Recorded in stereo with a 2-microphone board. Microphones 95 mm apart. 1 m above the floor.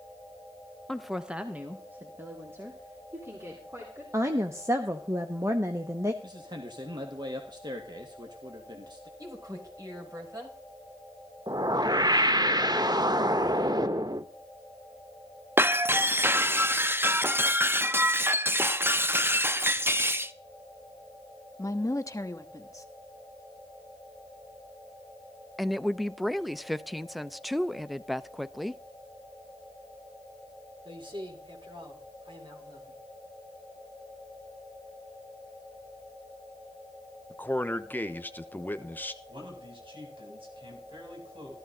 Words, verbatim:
On Fourth Avenue, said Billy Windsor, you can get quite good... I know several who have more money than they... Missus Henderson led the way up a staircase, which would have been... You have a quick ear, Bertha. My military weapons. And it would be Braley's fifteen cents too, added Beth quickly. So you see, after all, I am out nothing. The coroner gazed at the witness. One of these chieftains came fairly close.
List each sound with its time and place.
0.9 s a woman speaking: 5° left (ahead or behind), 0.8 m; by 4.0 s 30° right (ahead or behind), 4 m
4.1 s a woman speaking: 30° right (ahead or behind), 1.0 m
6.2 s a man speaking: 50° right (ahead or behind), 1.8 m
9.2 s a woman speaking: 40° right (ahead or behind), 6 m
11.5 s a whoosh: 45° right (ahead or behind), 0.8 m
15.6 s breaking glass: 25° right (ahead or behind), 0.6 m
21.6 s a woman speaking: 35° left (ahead or behind), 1.2 m
25.6 s a woman speaking: centre (ahead or behind), 0.6 m
30.9 s a man speaking: 60° right (ahead or behind), 4 m
37.3 s a man speaking: 20° left (ahead or behind), 0.9 m
39.3 s a man speaking: 65° right (ahead or behind), 8 m